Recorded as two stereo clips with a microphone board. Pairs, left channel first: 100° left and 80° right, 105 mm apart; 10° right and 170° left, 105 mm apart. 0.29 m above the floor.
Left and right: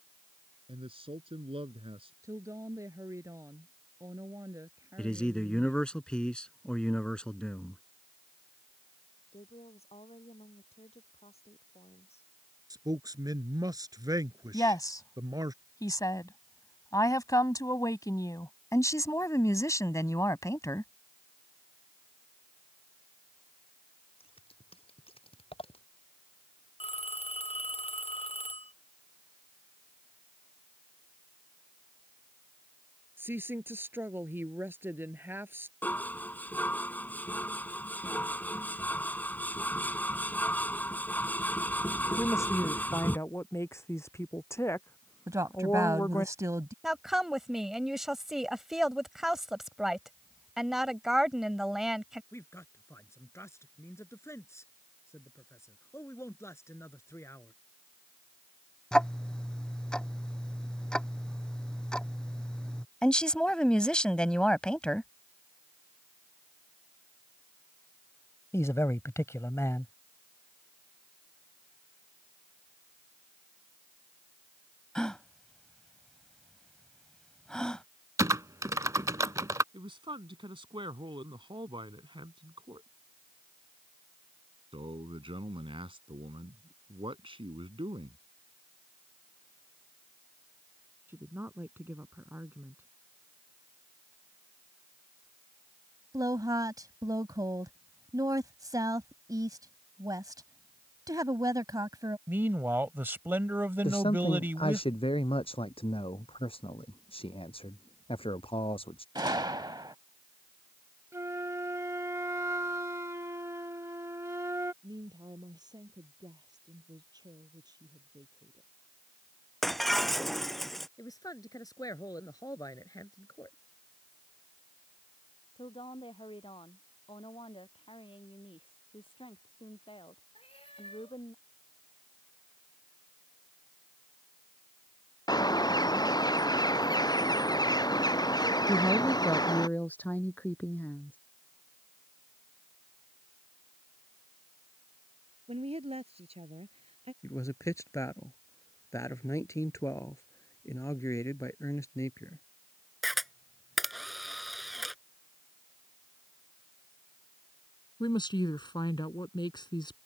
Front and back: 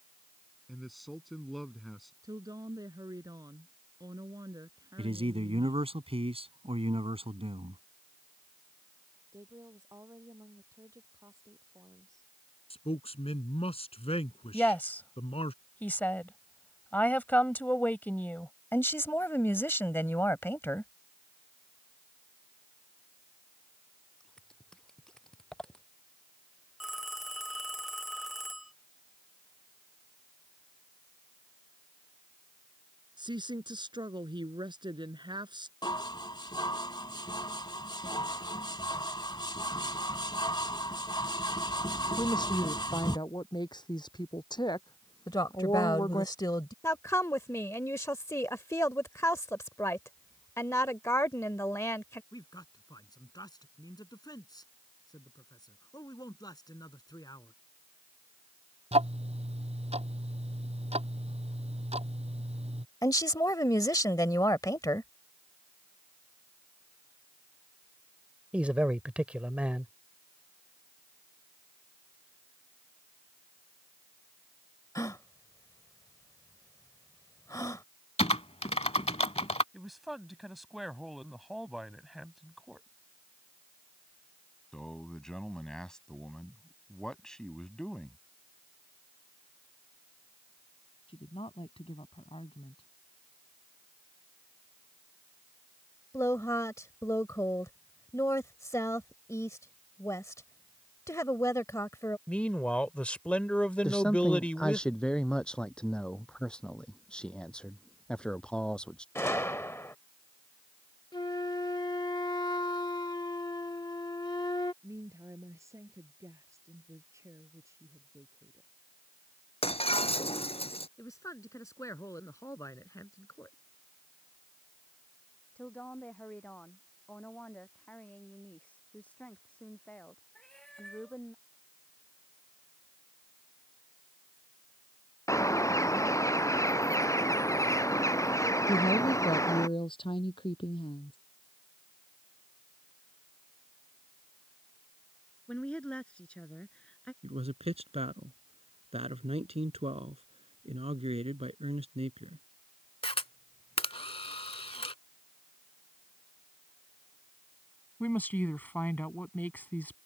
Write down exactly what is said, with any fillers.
And the Sultan loved Hassan. Till dawn they hurried on. Oh, no wonder. It is either universal peace or universal doom. Gabriel was already among the turgid prostate forms. Spokesmen must vanquish. Yes, the Marsh. He said, I have come to awaken you. And she's more of a musician than you are a painter. Ceasing to struggle, he rested in half... We must either find out what makes these people tick. The doctor bowed we're going... still... Now come with me, and you shall see a field with cowslips bright, and not a garden in the land can... We've got to find some drastic means of defense, said the professor, or we won't last another three hours. And she's more of a musician than you are a painter. He's a very particular man. It was fun to cut a square hole in the Holbein at Hampton Court. So the gentleman asked the woman what she was doing. She did not like to give up her argument. Blow hot, blow cold, north, south, east, west. To have a weathercock for... Meanwhile, the splendor of the There's nobility... Something I should very much like to know, personally, she answered, after a pause which... Meantime, I sank aghast into the chair which he had vacated. It was fun to cut a square hole in the Holbein at Hampton Court. Till dawn they hurried on, Onawandah carrying Eunice, whose strength soon failed, and Reuben... He hardly felt Muriel's tiny creeping hands. When we had left each other, I... It was a pitched battle, that of nineteen twelve, inaugurated by Ernest Napier. We must either find out what makes these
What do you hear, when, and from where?
0.7 s a man speaking: 100° right
2.2 s a woman speaking: 135° right
5.0 s a man speaking: straight behind
9.3 s a woman speaking: 110° left
12.7 s a man speaking: 25° right
14.5 s a woman speaking: 60° left
18.7 s a woman speaking: 55° left
24.2 s scissors: 75° left
26.8 s a phone ringing: 85° left
33.2 s a woman speaking: 150° right
35.8 s dishes clattering: 30° left
42.2 s a woman speaking: 35° left
45.3 s a woman speaking: 35° right
46.8 s a woman speaking: 5° left
52.3 s a man speaking: 40° left
58.9 s ticking: 175° right
63.0 s a woman speaking: 25° left
68.5 s a man speaking: 105° left
75.0 s a gasp: 25° left
78.2 s typing on a keyboard: 20° right
79.7 s a woman speaking: 100° right
84.7 s a man speaking: 95° right
91.1 s a woman speaking: 10° right
96.1 s a woman speaking: 55° right
102.3 s a man speaking: 70° right
103.8 s a man speaking: 70° left
109.2 s a gunshot: 65° right
111.1 s a flute: 35° right
114.8 s a woman speaking: 130° right
119.6 s breaking glass: 15° left
121.0 s a woman speaking: 50° left
125.5 s a woman speaking: 65° left
130.3 s a cat meowing: 75° left
135.3 s a bird: 50° left
138.7 s a woman speaking: 30° left
145.5 s a woman speaking: 90° right
147.2 s a man speaking: 160° left
153.0 s a camera shutter: 10° left
158.0 s a woman speaking: 60° left